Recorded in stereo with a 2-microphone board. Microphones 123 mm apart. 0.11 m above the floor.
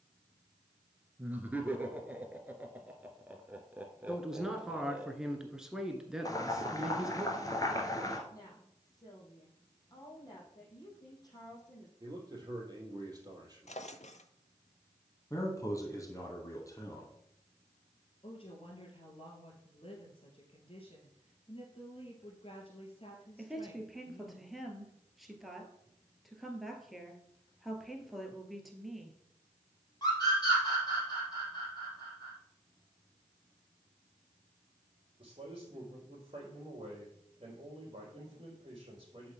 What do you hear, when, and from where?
1.2 s laughter: 15° right (ahead or behind), 1.4 m
4.1 s a man speaking: 5° right (ahead or behind), 1.4 m
6.2 s boiling: 30° left (ahead or behind), 1.5 m
8.3 s a woman speaking: 30° left (ahead or behind), 4 m
12.0 s a man speaking: 30° right (ahead or behind), 3 m
13.7 s a drawer: 70° left (ahead or behind), 0.6 m
15.3 s a man speaking: 25° left (ahead or behind), 3 m
18.2 s a woman speaking: 50° left (ahead or behind), 2.5 m
23.4 s a woman speaking: centre (ahead or behind), 2.0 m
30.0 s a scream: 35° left (ahead or behind), 5 m
35.2 s a man speaking: 45° right (ahead or behind), 3 m